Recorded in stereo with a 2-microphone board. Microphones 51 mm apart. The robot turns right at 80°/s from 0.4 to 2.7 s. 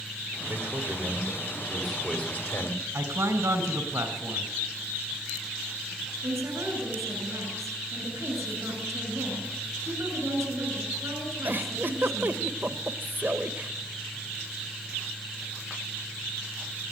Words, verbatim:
They told him his voice was ten. I climbed onto the platform. In several days and months, and the prince did not return home, people began to live in quiet house. Silly.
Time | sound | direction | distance
0.5 | a man speaking | 105° right | 2.5 m
2.9 | a man speaking | 70° right (ahead or behind) | 2.5 m
6.2 | a woman speaking | 65° right (ahead or behind) | 7 m
11.4 | a giggle | 45° right (ahead or behind) | 1.1 m